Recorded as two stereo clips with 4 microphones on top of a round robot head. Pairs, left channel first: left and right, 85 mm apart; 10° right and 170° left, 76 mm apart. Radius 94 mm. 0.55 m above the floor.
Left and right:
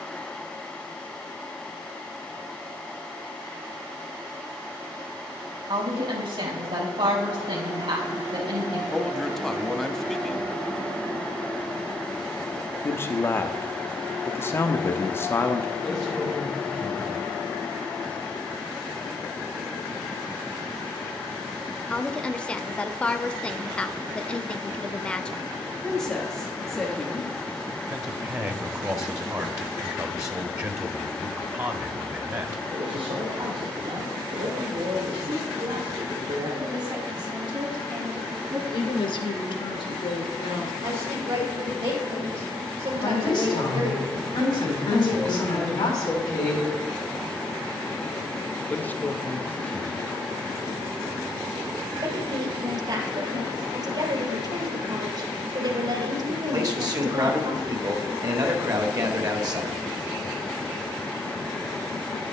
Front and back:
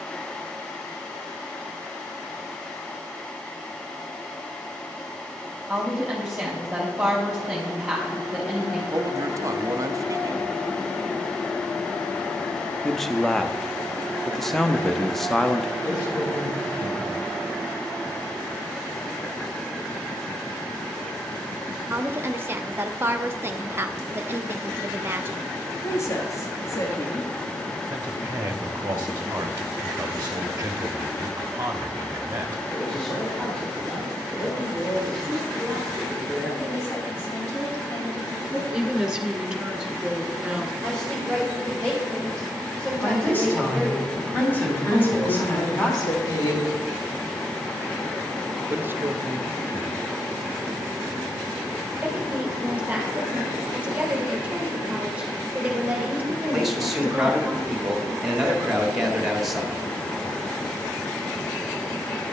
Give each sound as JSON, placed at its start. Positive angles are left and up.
{"t": 5.7, "sound": "a woman speaking", "azimuth_deg": -100, "distance_m": 3.5}
{"t": 8.9, "sound": "a man speaking", "azimuth_deg": 175, "distance_m": 0.8}
{"t": 12.8, "sound": "a man speaking", "azimuth_deg": 70, "distance_m": 0.7}
{"t": 15.8, "sound": "a man speaking", "azimuth_deg": 5, "distance_m": 5.0}
{"t": 21.9, "sound": "a woman speaking", "azimuth_deg": 155, "distance_m": 0.7}
{"t": 25.8, "sound": "a woman speaking", "azimuth_deg": 10, "distance_m": 1.4}
{"t": 27.9, "sound": "a man speaking", "azimuth_deg": -135, "distance_m": 1.0}
{"t": 32.7, "sound": "a man speaking", "azimuth_deg": -90, "distance_m": 2.0}
{"t": 36.6, "sound": "a woman speaking", "azimuth_deg": -55, "distance_m": 5.5}
{"t": 38.7, "sound": "a woman speaking", "azimuth_deg": 85, "distance_m": 2.5}
{"t": 40.8, "sound": "a woman speaking", "azimuth_deg": -90, "distance_m": 4.0}
{"t": 43.0, "sound": "a woman speaking", "azimuth_deg": 50, "distance_m": 4.0}
{"t": 44.9, "sound": "a woman speaking", "azimuth_deg": 10, "distance_m": 6.0}
{"t": 48.7, "sound": "a man speaking", "azimuth_deg": 140, "distance_m": 0.7}
{"t": 52.0, "sound": "a woman speaking", "azimuth_deg": -120, "distance_m": 3.0}
{"t": 56.5, "sound": "a man speaking", "azimuth_deg": -105, "distance_m": 1.7}